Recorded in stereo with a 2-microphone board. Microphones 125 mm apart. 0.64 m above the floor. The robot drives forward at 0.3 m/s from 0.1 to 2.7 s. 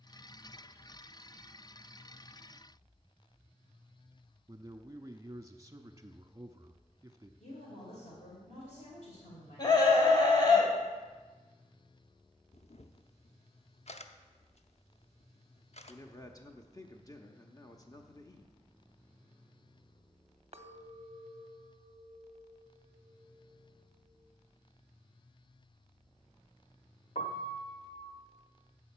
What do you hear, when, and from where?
4.5 s a man speaking: 25° right (ahead or behind), 0.6 m
7.4 s a woman speaking: 65° left (ahead or behind), 3 m
9.6 s a scream: 35° left (ahead or behind), 3 m
12.5 s a camera shutter: 60° left (ahead or behind), 0.6 m
15.9 s a man speaking: 30° left (ahead or behind), 0.7 m
20.5 s a clink: 50° right (ahead or behind), 0.6 m
27.1 s a piano: 85° left, 0.9 m